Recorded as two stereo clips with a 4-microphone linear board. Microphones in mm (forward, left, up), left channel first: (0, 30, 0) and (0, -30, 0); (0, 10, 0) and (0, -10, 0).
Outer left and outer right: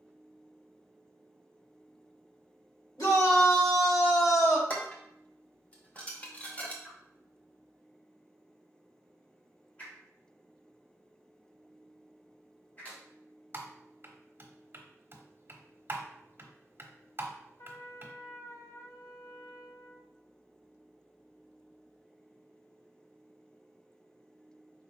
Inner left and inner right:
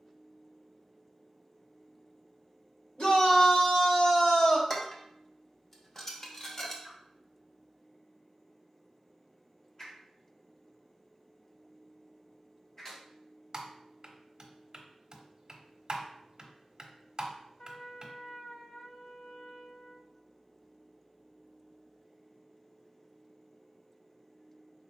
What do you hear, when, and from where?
3.0 s a shout: 70° left (ahead or behind), 2.5 m; by 4.6 s 55° left (ahead or behind), 1.1 m
4.7 s dishes clattering: 25° left (ahead or behind), 0.9 m
6.8 s a whoosh: 30° left (ahead or behind), 1.7 m
13.5 s typing on a keyboard: 35° right (ahead or behind), 1.0 m
17.6 s a trumpet: 60° left (ahead or behind), 0.7 m